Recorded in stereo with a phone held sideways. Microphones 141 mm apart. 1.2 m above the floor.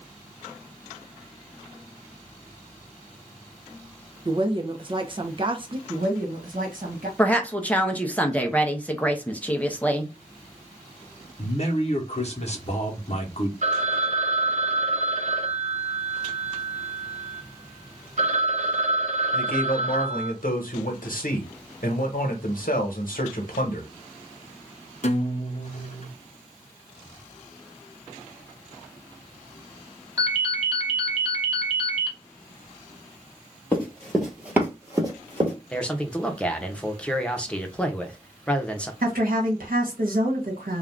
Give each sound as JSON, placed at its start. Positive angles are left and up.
{"t": 4.2, "sound": "a woman speaking", "side_deg": -35, "distance_m": 0.5}
{"t": 5.9, "sound": "a woman speaking", "side_deg": -75, "distance_m": 1.4}
{"t": 7.2, "sound": "a woman speaking", "side_deg": 10, "distance_m": 0.5}
{"t": 11.4, "sound": "a man speaking", "side_deg": 50, "distance_m": 0.9}
{"t": 13.6, "sound": "a phone ringing", "side_deg": -55, "distance_m": 0.7}
{"t": 19.3, "sound": "a man speaking", "side_deg": 80, "distance_m": 1.0}
{"t": 25.0, "sound": "a guitar", "side_deg": 50, "distance_m": 0.6}
{"t": 30.2, "sound": "a ringtone", "side_deg": -15, "distance_m": 1.3}
{"t": 33.7, "sound": "running footsteps", "side_deg": 15, "distance_m": 1.4}
{"t": 35.7, "sound": "a man speaking", "side_deg": 10, "distance_m": 0.6}
{"t": 39.0, "sound": "a woman speaking", "side_deg": -85, "distance_m": 1.3}